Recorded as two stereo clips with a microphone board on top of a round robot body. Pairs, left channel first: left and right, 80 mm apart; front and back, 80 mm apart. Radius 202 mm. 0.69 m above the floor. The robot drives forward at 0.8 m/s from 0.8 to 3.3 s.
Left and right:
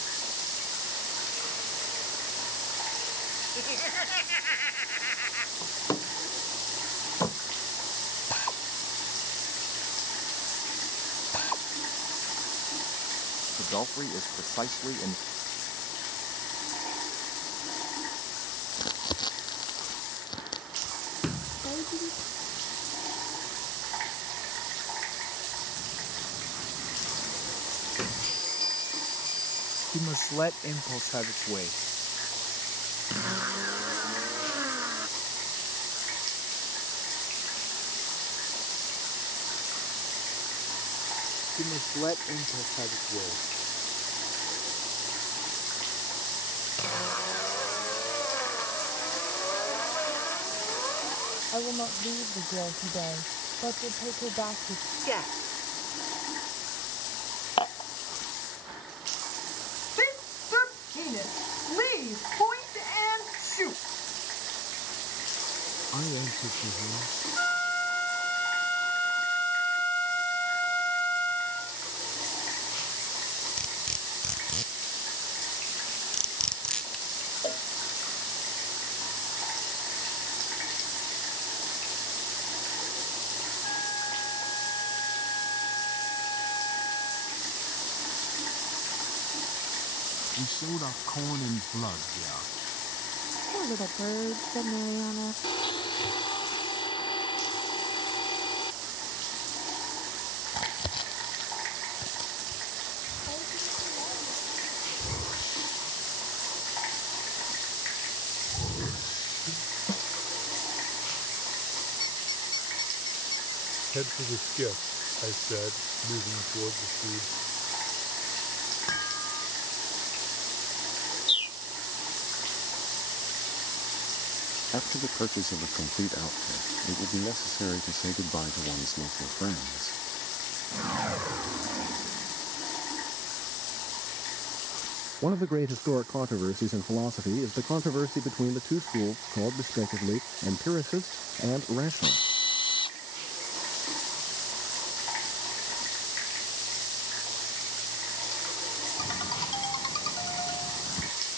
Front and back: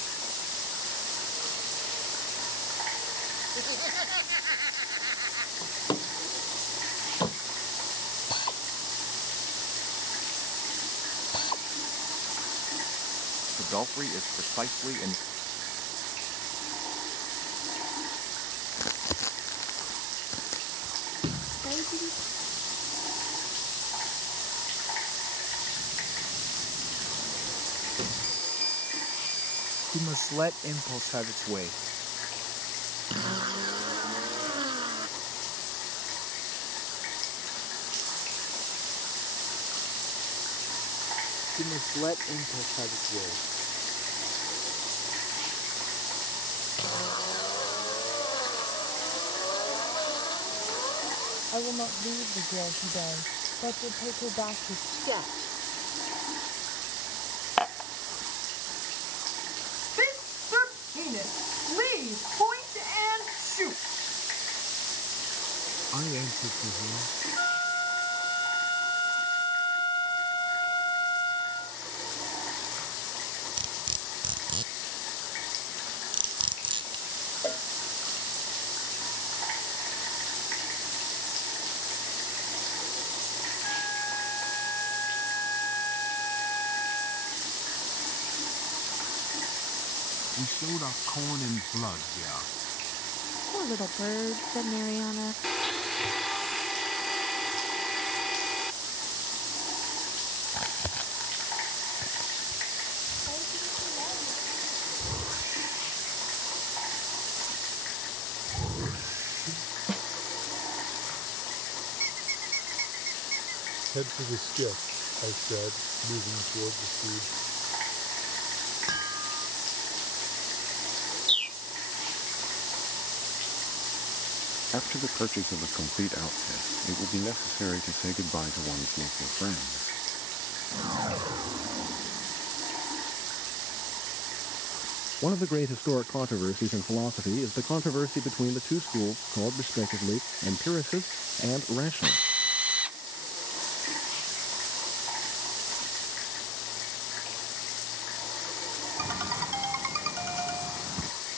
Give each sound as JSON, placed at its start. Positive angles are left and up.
{"t": 3.6, "sound": "laughter", "azimuth_deg": 150}
{"t": 5.6, "sound": "a door slam", "azimuth_deg": 35}
{"t": 8.3, "sound": "a drill", "azimuth_deg": 20}
{"t": 13.6, "sound": "a man speaking", "azimuth_deg": 115}
{"t": 18.7, "sound": "crumpling", "azimuth_deg": 55}
{"t": 21.2, "sound": "a sliding door", "azimuth_deg": -175}
{"t": 28.1, "sound": "a bell", "azimuth_deg": 75}
{"t": 29.9, "sound": "a man speaking", "azimuth_deg": 135}
{"t": 33.1, "sound": "a zipper", "azimuth_deg": -150}
{"t": 41.6, "sound": "a man speaking", "azimuth_deg": 45}
{"t": 46.8, "sound": "a zipper", "azimuth_deg": 30}
{"t": 51.5, "sound": "a woman speaking", "azimuth_deg": 35}
{"t": 54.9, "sound": "a woman speaking", "azimuth_deg": 150}
{"t": 57.6, "sound": "dishes clattering", "azimuth_deg": 85}
{"t": 60.0, "sound": "a shout", "azimuth_deg": 135}
{"t": 65.9, "sound": "a man speaking", "azimuth_deg": 120}
{"t": 67.4, "sound": "a flute", "azimuth_deg": 20}
{"t": 73.6, "sound": "cutlery clinking", "azimuth_deg": 170}
{"t": 77.4, "sound": "a cowbell", "azimuth_deg": 70}
{"t": 83.6, "sound": "a flute", "azimuth_deg": 65}
{"t": 90.4, "sound": "a man speaking", "azimuth_deg": 65}
{"t": 93.5, "sound": "a woman speaking", "azimuth_deg": 65}
{"t": 95.4, "sound": "a blender", "azimuth_deg": 90}
{"t": 100.5, "sound": "crumpling", "azimuth_deg": 70}
{"t": 105.0, "sound": "a whoosh", "azimuth_deg": 125}
{"t": 109.9, "sound": "a snare drum", "azimuth_deg": 100}
{"t": 112.0, "sound": "a squeak", "azimuth_deg": 115}
{"t": 113.9, "sound": "a man speaking", "azimuth_deg": -155}
{"t": 118.9, "sound": "a chime", "azimuth_deg": 140}
{"t": 121.3, "sound": "a bird", "azimuth_deg": 80}
{"t": 124.7, "sound": "a man speaking", "azimuth_deg": 65}
{"t": 130.7, "sound": "a whoosh", "azimuth_deg": -150}
{"t": 135.2, "sound": "a man speaking", "azimuth_deg": -60}
{"t": 142.0, "sound": "a drill", "azimuth_deg": 105}
{"t": 149.0, "sound": "a ringtone", "azimuth_deg": 120}